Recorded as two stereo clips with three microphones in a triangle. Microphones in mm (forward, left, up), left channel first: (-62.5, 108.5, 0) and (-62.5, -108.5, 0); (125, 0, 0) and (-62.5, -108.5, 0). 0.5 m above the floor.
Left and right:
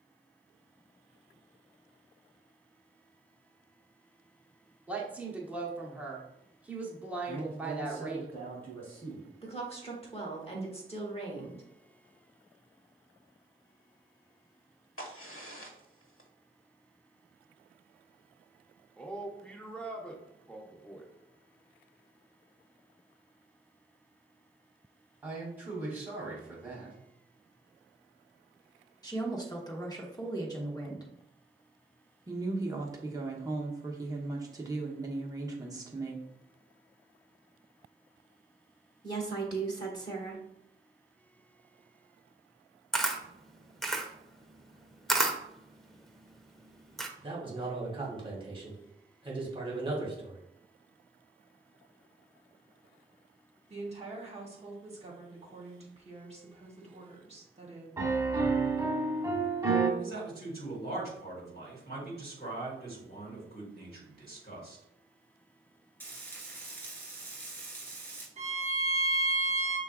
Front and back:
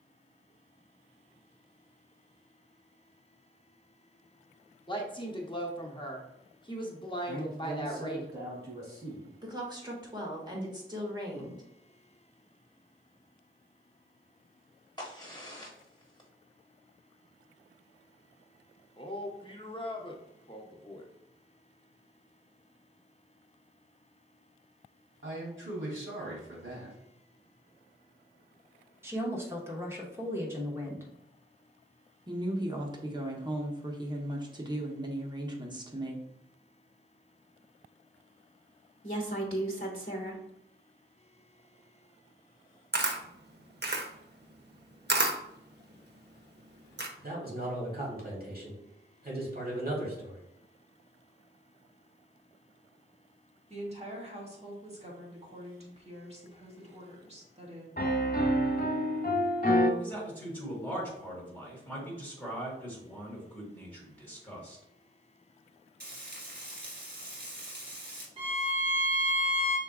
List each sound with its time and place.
4.9 s a woman speaking: 15° right, 0.9 m
7.3 s a man speaking: 170° left, 2.5 m
9.4 s a woman speaking: 145° left, 1.2 m
15.0 s a crack: 100° left, 1.1 m
19.0 s a man speaking: 15° left, 0.7 m
25.2 s a man speaking: 170° right, 2.5 m
29.0 s a woman speaking: 145° left, 1.0 m
32.3 s a woman speaking: 130° right, 0.8 m
39.0 s a woman speaking: 50° left, 1.0 m
42.9 s a camera shutter: straight behind, 0.7 m
47.2 s a man speaking: 145° right, 1.6 m
53.7 s a woman speaking: 120° right, 1.4 m
58.0 s a piano: 20° right, 0.7 m
60.0 s a man speaking: 110° left, 1.4 m
66.0 s frying: 170° left, 1.6 m
68.4 s a violin: 105° right, 0.9 m